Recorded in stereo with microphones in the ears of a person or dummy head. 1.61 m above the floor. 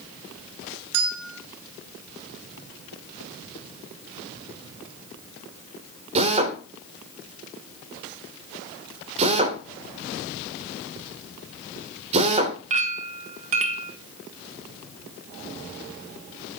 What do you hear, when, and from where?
0.9 s a bell: 80° right, 2.5 m
6.2 s a drill: 35° right (ahead or behind), 2.5 m
12.7 s a clink: 30° right (ahead or behind), 1.0 m